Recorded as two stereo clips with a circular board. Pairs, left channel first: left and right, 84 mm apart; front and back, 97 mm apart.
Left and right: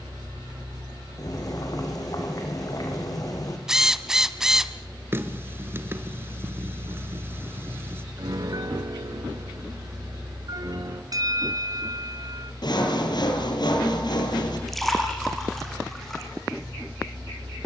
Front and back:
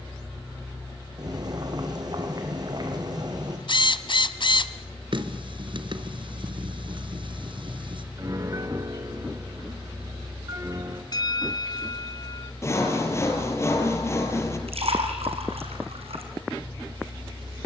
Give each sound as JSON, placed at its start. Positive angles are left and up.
{"t": 1.2, "sound": "boiling", "azimuth_deg": 135, "distance_m": 5.5}
{"t": 3.7, "sound": "a drill", "azimuth_deg": -5, "distance_m": 1.4}
{"t": 5.1, "sound": "a running tap", "azimuth_deg": -150, "distance_m": 2.5}
{"t": 8.2, "sound": "a piano", "azimuth_deg": -125, "distance_m": 2.5}
{"t": 11.1, "sound": "a bell", "azimuth_deg": -45, "distance_m": 1.0}
{"t": 12.6, "sound": "sawing", "azimuth_deg": 60, "distance_m": 5.0}
{"t": 14.7, "sound": "a splash", "azimuth_deg": 180, "distance_m": 4.5}